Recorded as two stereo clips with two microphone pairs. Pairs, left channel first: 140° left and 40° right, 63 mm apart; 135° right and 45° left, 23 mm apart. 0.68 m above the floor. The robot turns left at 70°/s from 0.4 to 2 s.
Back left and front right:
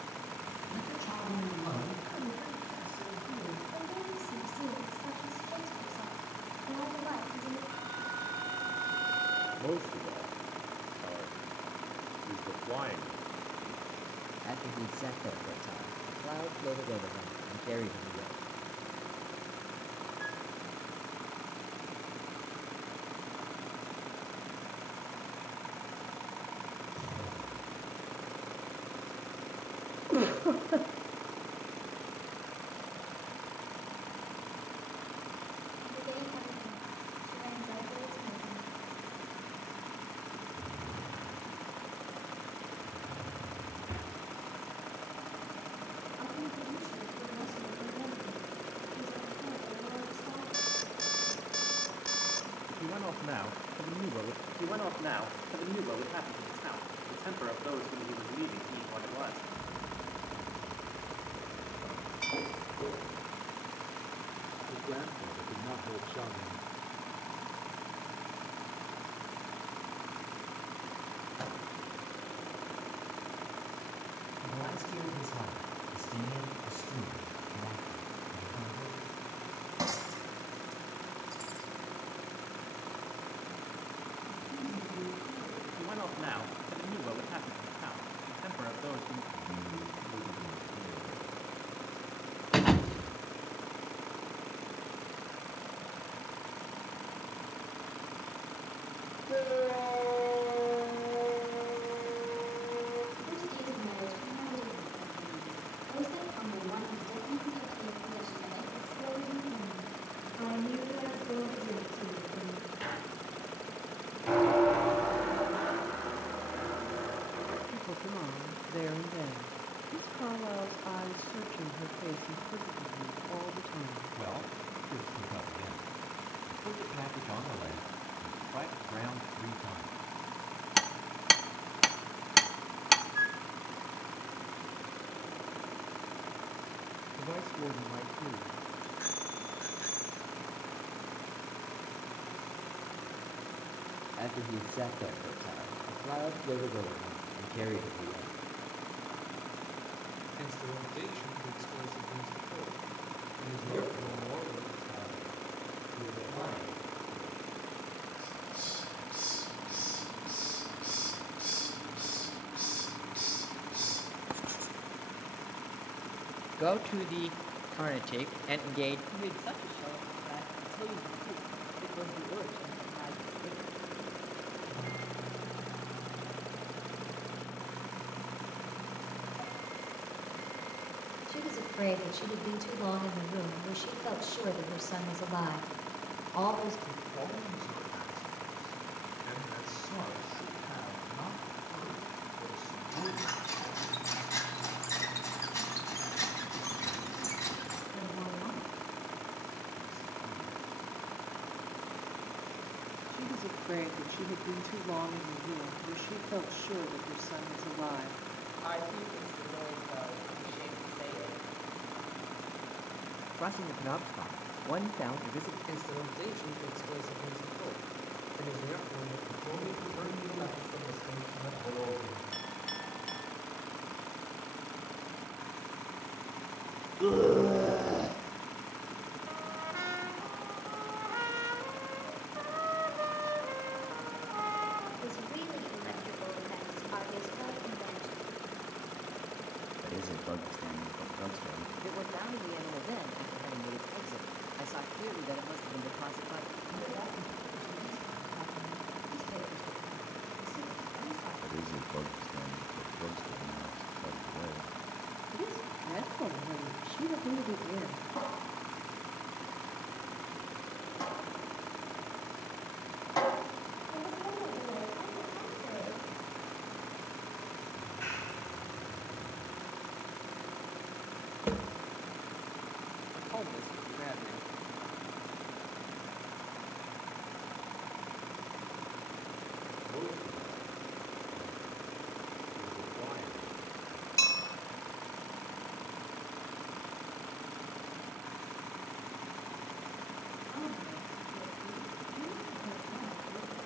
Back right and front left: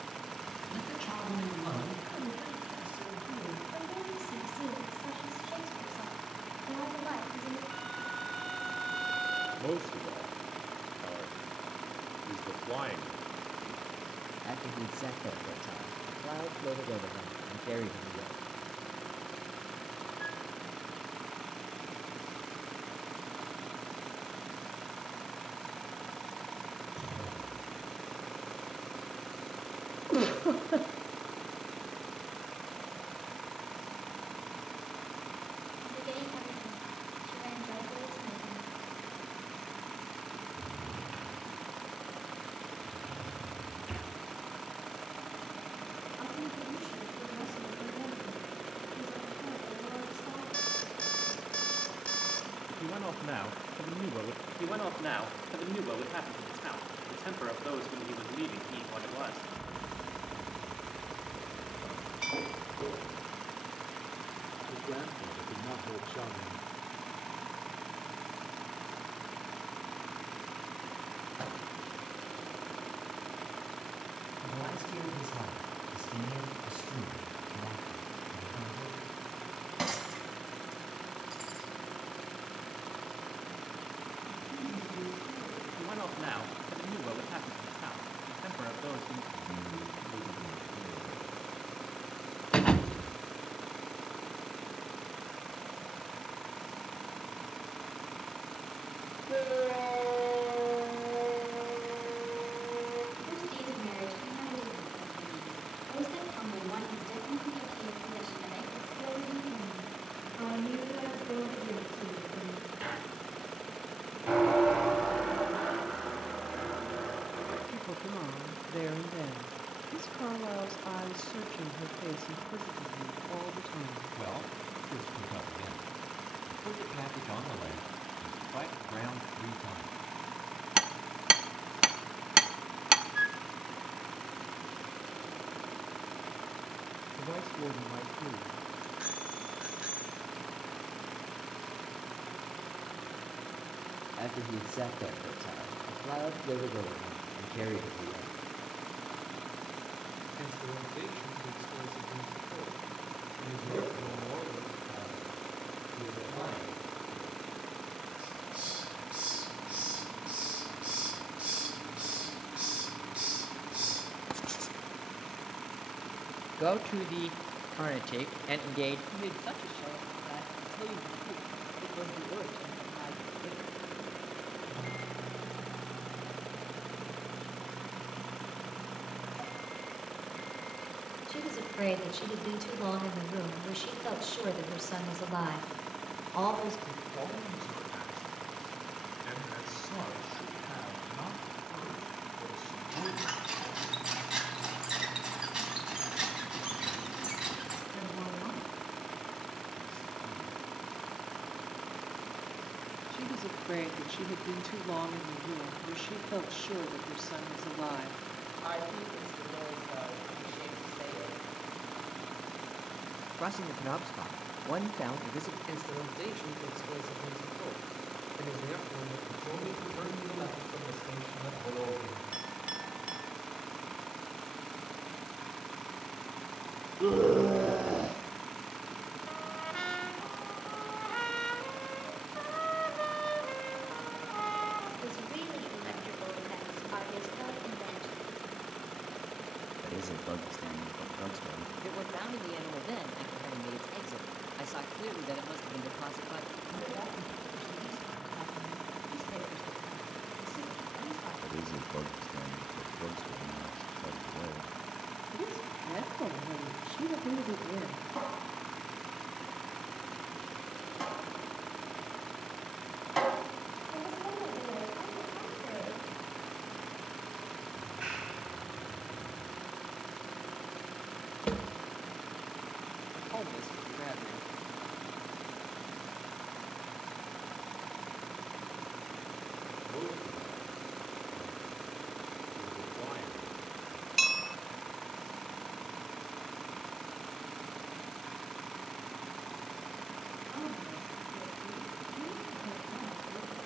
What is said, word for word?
Most of all, uh, is the flying. After he'd sat there for a time, a cloud floated over him and carried him away. He went off now, having knew what would, he went off now, having knew what would happen to the town. The temper of those whom he was leaving being what it was. His grandfather could not help shouting. In the last year of his life, Justinian was strong, connected, and humble. He went off now, having knew what would happen to the town. The temper of those whom there and then. Miss Carlyle's eyes searching her face inquisitively all the time. Well, here spoke up again. I put the package on the ledge and strike the ground three times. The vice warden might hear you. After he had sat there for a time, a cloud floated over him and carried him away. Hence the rotation takes place against the pole, and is therefore northward outward. He was flying northward. Go to the carnatic and engage. You made such a show of it that, to tell you the truth, it was the origin of my misgiving. She was afraid that she had been too long in the room where she felt sure that her son was alive. Almost performs her actions, and as such should have not the first, but a subordinate place. And why not? That's the clue. She was afraid that she had been too long in the room where she felt sure that her son was alive. I think it's the noise, though. I'm ashamed to say it. Crossing the Penobscot, one found a visible... Hence the rotation takes place against the pole, and is therefore... It's only to turn to the left from the station at Volovia. His really electrical effects are his own invention. That is his bug stand in the corner drugstore. If it were found in the animal den after having made its exit, I saw clearly that it must have been deposited by the... Under that computer, so these aren't like these papers get found. You see, are these like... That is his bug stand in the corner drugstore on the opposite side of the way. It is dreadful when you shoot up into the air. In this window delay, quite the contrary. Her calmness was maddening. Most of all, however, is the flying which... Almost guilty. You have one of your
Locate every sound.
0.7 s a man speaking: 170° right, 5 m; by 1.9 s 105° left, 5 m
2.0 s a woman speaking: 25° left, 3.5 m
3.7 s a woman speaking: 15° right, 4 m
7.7 s a violin: 45° right, 2.5 m
9.6 s a man speaking: 45° right, 1.0 m
14.4 s a man speaking: 25° left, 0.6 m
20.2 s a flute: 160° right, 0.7 m
27.0 s a clunk: 20° right, 7.5 m
30.1 s a giggle: 85° right, 1.5 m
35.8 s a woman speaking: 5° right, 3.5 m
40.6 s a drawer: 25° right, 8.5 m
46.2 s a woman speaking: 10° right, 7 m
50.5 s an alarm clock: 150° right, 1.4 m
52.7 s a man speaking: 40° right, 0.6 m
54.5 s a man speaking: 60° right, 1.7 m
59.6 s footsteps: 135° right, 1.0 m; by 63.2 s 175° left, 5 m
62.2 s a bell: 70° left, 1.2 m
64.7 s a man speaking: 105° right, 1.2 m
71.4 s a microwave: 45° left, 2.5 m
74.4 s a man speaking: 90° left, 4.5 m
79.8 s breaking glass: 25° right, 2.5 m
84.3 s a woman speaking: 155° left, 5 m
85.7 s a man speaking: straight ahead, 1.3 m
89.3 s a man speaking: 5° left, 4 m
92.5 s a thud: 140° right, 0.6 m
99.3 s a shout: 120° left, 2 m
103.2 s a woman speaking: 20° right, 6 m
108.7 s a woman speaking: 110° left, 9 m
112.8 s a squeak: 45° left, 9.5 m
117.7 s a woman speaking: 170° right, 0.8 m
124.2 s a man speaking: 95° right, 1.7 m
130.8 s hammering: 55° left, 0.8 m
133.2 s a flute: straight ahead, 0.6 m
137.2 s a man speaking: 150° right, 0.7 m
138.8 s a bicycle bell: 85° left, 2.5 m
144.2 s a man speaking: 15° left, 1.4 m
150.4 s a man speaking: 55° left, 3 m
153.6 s a man speaking: 35° left, 5.5 m
158.2 s a hiss: 70° left, 6 m
164.3 s writing: 85° right, 0.7 m
166.6 s a man speaking: 160° right, 0.7 m
169.1 s a woman speaking: 175° right, 1.1 m
174.7 s a microwave: 145° left, 3 m
181.3 s a woman speaking: 145° left, 3 m
186.9 s a man speaking: 140° left, 3.5 m
192.9 s a squeak: 100° left, 2.5 m
197.9 s a woman speaking: 170° left, 6 m
203.1 s a woman speaking: 75° right, 1.4 m
208.6 s a woman speaking: 70° left, 3 m
213.4 s a man speaking: 155° left, 0.8 m
215.7 s a man speaking: 105° left, 2 m
219.3 s a man speaking: 165° left, 4 m
222.3 s a clink: 60° left, 0.6 m
227.0 s a scream: 40° left, 1.5 m
229.3 s a trumpet: 80° right, 1.4 m
235.0 s a woman speaking: 95° left, 2.5 m
239.8 s a man speaking: 10° right, 0.9 m
241.8 s a man speaking: 35° right, 0.8 m
246.7 s a woman speaking: 50° right, 2.5 m
251.4 s a man speaking: 165° right, 0.6 m
255.3 s a woman speaking: 25° left, 1.6 m
258.1 s a cupboard door: 135° left, 3 m
263.9 s a woman speaking: 145° left, 3.5 m
267.7 s a clap: 90° left, 4 m
271.5 s a thud: 95° right, 1.0 m
273.1 s a man speaking: 165° right, 1.2 m
279.9 s a man speaking: 45° right, 2.0 m
284.2 s a bell: 135° left, 0.6 m
290.5 s a woman speaking: 75° left, 7.5 m